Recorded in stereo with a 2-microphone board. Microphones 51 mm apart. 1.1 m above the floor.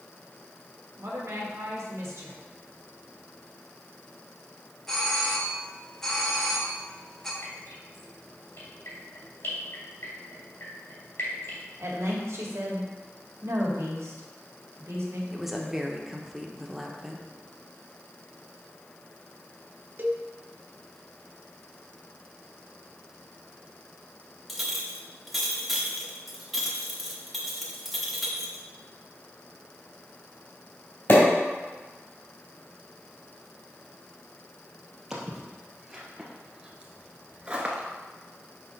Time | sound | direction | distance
1.0 | a woman speaking | 75° right (ahead or behind) | 1.5 m
4.9 | a doorbell | 5° left (ahead or behind) | 1.3 m
7.4 | dripping | 65° left (ahead or behind) | 2.5 m
11.8 | a woman speaking | 70° right (ahead or behind) | 1.7 m
15.3 | a woman speaking | 5° right (ahead or behind) | 1.0 m
20.0 | a cowbell | 45° right (ahead or behind) | 0.7 m
24.5 | a clink | 5° right (ahead or behind) | 1.2 m
31.1 | a pop | 55° left (ahead or behind) | 2.5 m
35.1 | footsteps | 10° right (ahead or behind) | 2.0 m